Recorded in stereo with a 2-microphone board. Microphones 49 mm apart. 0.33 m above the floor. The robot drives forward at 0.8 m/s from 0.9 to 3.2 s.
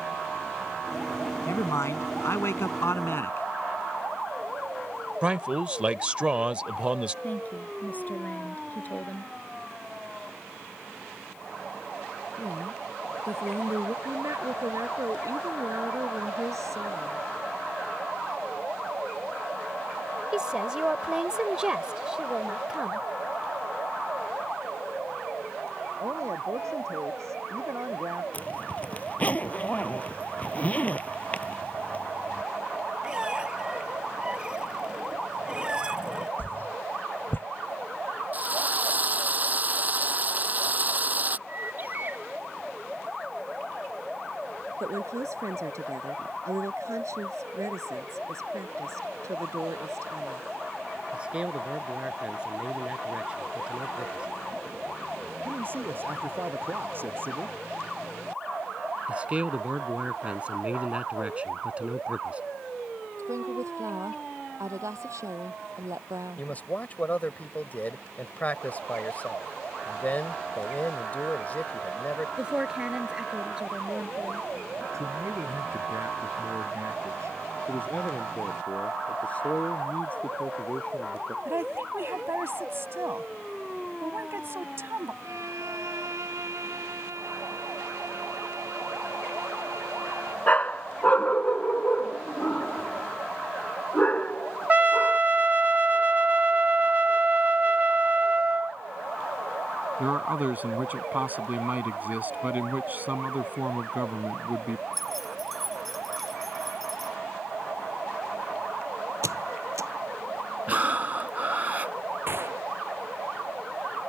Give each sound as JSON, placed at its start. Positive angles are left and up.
{"t": 1.4, "sound": "a man speaking", "side_deg": 70}
{"t": 5.2, "sound": "a man speaking", "side_deg": -20}
{"t": 7.2, "sound": "a woman speaking", "side_deg": 35}
{"t": 12.4, "sound": "a woman speaking", "side_deg": -60}
{"t": 14.1, "sound": "a woman speaking", "side_deg": -80}
{"t": 20.3, "sound": "a woman speaking", "side_deg": -15}
{"t": 26.0, "sound": "a woman speaking", "side_deg": -70}
{"t": 28.3, "sound": "a zipper", "side_deg": 30}
{"t": 33.0, "sound": "a squeak", "side_deg": -20}
{"t": 36.4, "sound": "a whoosh", "side_deg": 45}
{"t": 38.3, "sound": "a drill", "side_deg": -35}
{"t": 41.5, "sound": "a bird", "side_deg": -40}
{"t": 44.8, "sound": "a woman speaking", "side_deg": -75}
{"t": 51.1, "sound": "a man speaking", "side_deg": -20}
{"t": 55.4, "sound": "a man speaking", "side_deg": -45}
{"t": 59.1, "sound": "a man speaking", "side_deg": -25}
{"t": 63.2, "sound": "a woman speaking", "side_deg": -80}
{"t": 66.4, "sound": "a man speaking", "side_deg": 35}
{"t": 72.4, "sound": "a woman speaking", "side_deg": -15}
{"t": 74.9, "sound": "a man speaking", "side_deg": -70}
{"t": 77.7, "sound": "a man speaking", "side_deg": 30}
{"t": 81.5, "sound": "a woman speaking", "side_deg": -55}
{"t": 85.2, "sound": "a violin", "side_deg": -75}
{"t": 90.5, "sound": "a dog barking", "side_deg": 30}
{"t": 94.7, "sound": "a trumpet", "side_deg": -30}
{"t": 100.0, "sound": "a man speaking", "side_deg": -35}
{"t": 104.9, "sound": "keys jangling", "side_deg": 0}
{"t": 109.2, "sound": "a squeak", "side_deg": -75}
{"t": 110.7, "sound": "breathing", "side_deg": -35}
{"t": 112.3, "sound": "a gunshot", "side_deg": -50}